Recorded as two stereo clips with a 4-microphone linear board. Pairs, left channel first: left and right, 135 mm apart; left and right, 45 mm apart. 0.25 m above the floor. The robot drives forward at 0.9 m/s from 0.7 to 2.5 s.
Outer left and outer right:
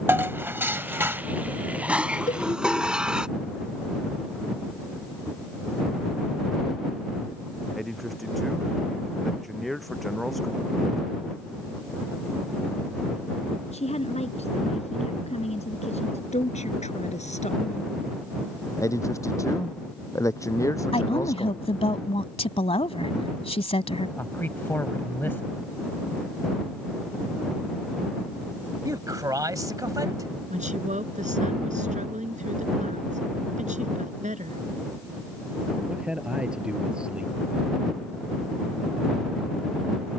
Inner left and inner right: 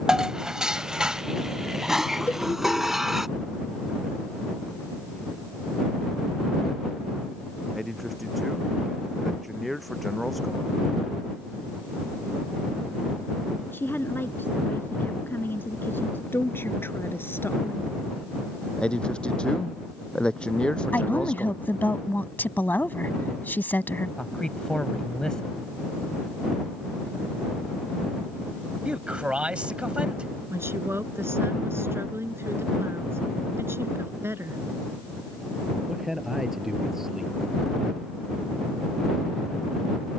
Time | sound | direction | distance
0.1 | dishes clattering | 15° right (ahead or behind) | ?
2.3 | a cowbell | 70° left (ahead or behind) | ?
7.7 | a man speaking | centre (ahead or behind) | ?
13.7 | a woman speaking | 55° left (ahead or behind) | ?
16.3 | a woman speaking | 60° left (ahead or behind) | ?
18.8 | a man speaking | 20° left (ahead or behind) | ?
20.9 | a woman speaking | 45° left (ahead or behind) | ?
24.2 | a man speaking | 15° left (ahead or behind) | ?
28.9 | a man speaking | 25° right (ahead or behind) | ?
30.5 | a woman speaking | 65° right (ahead or behind) | ?
35.9 | a man speaking | 10° right (ahead or behind) | ?